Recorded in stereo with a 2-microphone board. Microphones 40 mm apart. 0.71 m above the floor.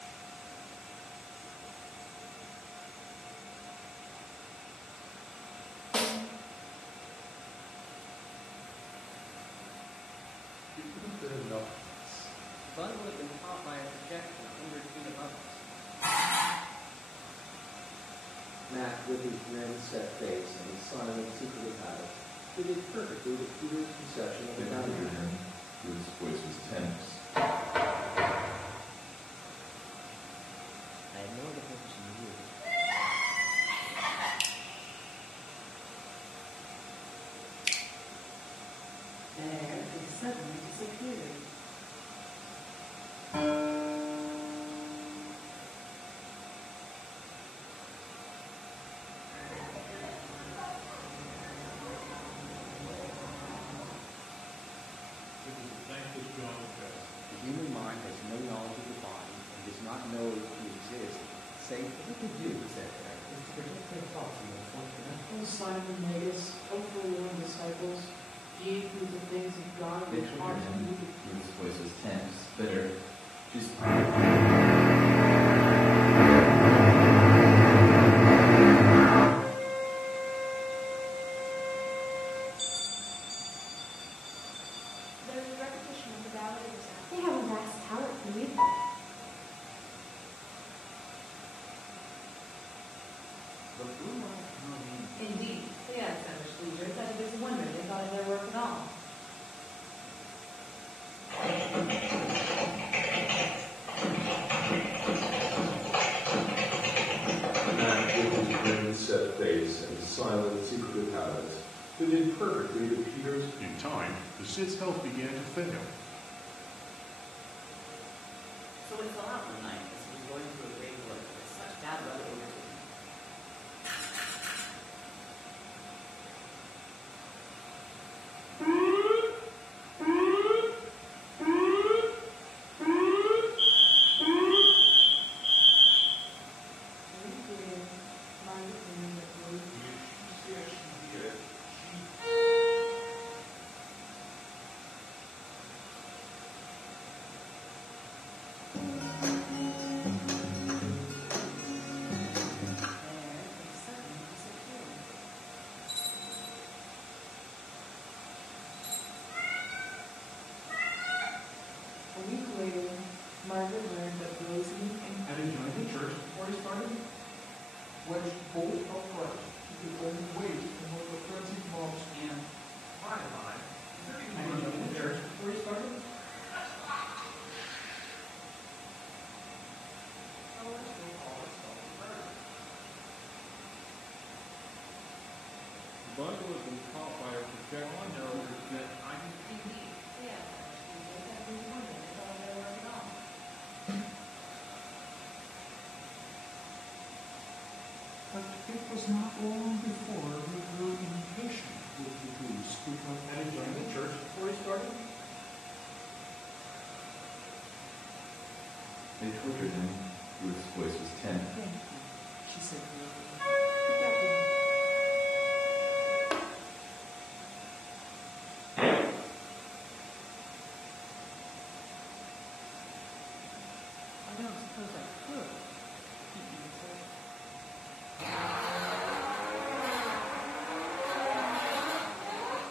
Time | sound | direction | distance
5.9 | a snare drum | 20° left (ahead or behind) | 0.7 m
10.8 | a man speaking | 35° left (ahead or behind) | 1.3 m
12.7 | a man speaking | 25° left (ahead or behind) | 0.8 m
16.0 | dishes clattering | 75° left (ahead or behind) | 3 m
18.7 | a man speaking | 25° right (ahead or behind) | 3.5 m
24.6 | a man speaking | 25° right (ahead or behind) | 1.7 m
27.4 | knocking | 15° right (ahead or behind) | 1.4 m
31.1 | a man speaking | 15° left (ahead or behind) | 0.5 m
32.6 | crying | 35° right (ahead or behind) | 3 m
34.4 | dripping | 20° right (ahead or behind) | 0.5 m
39.3 | a woman speaking | 50° right (ahead or behind) | 2 m
43.3 | a guitar | 45° right (ahead or behind) | 1.6 m
49.3 | laughter | 10° left (ahead or behind) | 3 m
55.4 | a man speaking | 15° right (ahead or behind) | 1.7 m
57.3 | a man speaking | 30° right (ahead or behind) | 0.7 m
62.0 | a man speaking | centre (ahead or behind) | 1.1 m
65.3 | a woman speaking | 40° right (ahead or behind) | 2.5 m
70.1 | a man speaking | 40° right (ahead or behind) | 1.3 m
73.8 | a drill | 45° left (ahead or behind) | 2.5 m
79.4 | a flute | 5° right (ahead or behind) | 2.5 m
82.6 | a bell | 10° right (ahead or behind) | 0.6 m
85.2 | a woman speaking | 15° right (ahead or behind) | 1.1 m
87.1 | a woman speaking | 35° right (ahead or behind) | 1.1 m
88.6 | a piano | 35° left (ahead or behind) | 1.3 m
93.7 | a man speaking | 50° left (ahead or behind) | 1.0 m
95.2 | a woman speaking | 55° left (ahead or behind) | 2 m
101.3 | typing on a keyboard | 45° left (ahead or behind) | 2 m
107.7 | a man speaking | 65° right (ahead or behind) | 1.8 m
113.6 | a man speaking | 5° right (ahead or behind) | 1.0 m
118.8 | a man speaking | 5° right (ahead or behind) | 1.7 m
123.8 | a camera shutter | 65° right (ahead or behind) | 1.5 m
128.6 | an alarm | 80° right | 2 m
133.6 | a fire alarm | 5° left (ahead or behind) | 1.6 m
137.1 | a woman speaking | 5° right (ahead or behind) | 1.4 m
139.7 | a man speaking | 40° left (ahead or behind) | 3 m
142.2 | a violin | 55° right (ahead or behind) | 1.1 m
148.7 | a guitar | 50° left (ahead or behind) | 0.6 m
153.0 | a woman speaking | 10° right (ahead or behind) | 1.1 m
155.9 | a bell | 15° right (ahead or behind) | 2.5 m
159.3 | a cat meowing | 55° left (ahead or behind) | 1.7 m
162.2 | a woman speaking | 5° left (ahead or behind) | 1.0 m
165.3 | a man speaking | 30° left (ahead or behind) | 2 m
168.0 | a woman speaking | 15° right (ahead or behind) | 3 m
172.1 | a man speaking | centre (ahead or behind) | 2.5 m
174.3 | a man speaking | 55° left (ahead or behind) | 1.8 m
176.1 | a cough | centre (ahead or behind) | 3 m
180.5 | a man speaking | 60° right (ahead or behind) | 3.5 m
186.1 | a man speaking | 25° right (ahead or behind) | 0.6 m
187.8 | a man speaking | 20° right (ahead or behind) | 0.9 m
189.5 | a woman speaking | 35° right (ahead or behind) | 2 m
193.9 | a snare drum | 10° right (ahead or behind) | 1.5 m
198.3 | a woman speaking | 30° left (ahead or behind) | 0.9 m
203.3 | a man speaking | 75° left (ahead or behind) | 1.5 m
209.2 | a man speaking | 35° right (ahead or behind) | 1.3 m
211.6 | a woman speaking | 50° right (ahead or behind) | 0.8 m
213.4 | a flute | 20° left (ahead or behind) | 3 m
216.3 | tapping | 20° right (ahead or behind) | 0.7 m
218.8 | a pop | 25° right (ahead or behind) | 1.3 m
224.3 | a woman speaking | 35° left (ahead or behind) | 0.5 m
228.2 | a zipper | 55° right (ahead or behind) | 2 m